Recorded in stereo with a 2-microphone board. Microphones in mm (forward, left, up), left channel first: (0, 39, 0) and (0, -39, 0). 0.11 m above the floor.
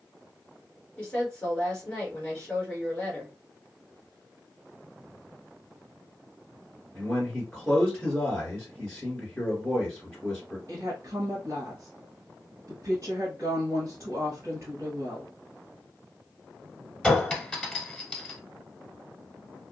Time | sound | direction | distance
1.0 | a woman speaking | 15° left (ahead or behind) | 1.6 m
7.0 | a man speaking | 10° left (ahead or behind) | 1.5 m
10.7 | a woman speaking | 40° right (ahead or behind) | 1.5 m
17.0 | a clink | 10° left (ahead or behind) | 0.9 m